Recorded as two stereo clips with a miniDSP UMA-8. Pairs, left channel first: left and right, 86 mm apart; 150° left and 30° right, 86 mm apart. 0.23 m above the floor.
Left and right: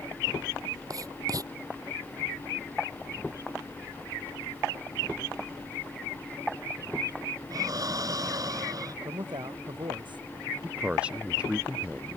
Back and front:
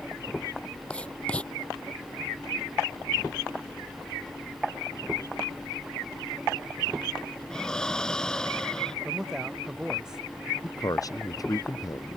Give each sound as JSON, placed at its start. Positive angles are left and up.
{"t": 0.9, "sound": "writing", "azimuth_deg": -135}
{"t": 7.5, "sound": "breathing", "azimuth_deg": -130}
{"t": 9.1, "sound": "a man speaking", "azimuth_deg": -110}
{"t": 10.6, "sound": "a man speaking", "azimuth_deg": -165}